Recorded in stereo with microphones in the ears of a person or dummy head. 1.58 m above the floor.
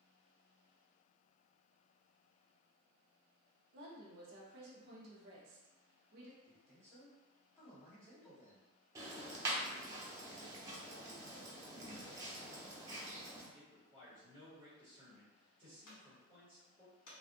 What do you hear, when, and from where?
3.7 s a woman speaking: 60° right (ahead or behind), 0.7 m
6.4 s a man speaking: 5° left (ahead or behind), 1.5 m
8.9 s ticking: 20° right (ahead or behind), 0.5 m
13.5 s a man speaking: 25° right (ahead or behind), 1.1 m
15.9 s a clunk: 85° left, 1.3 m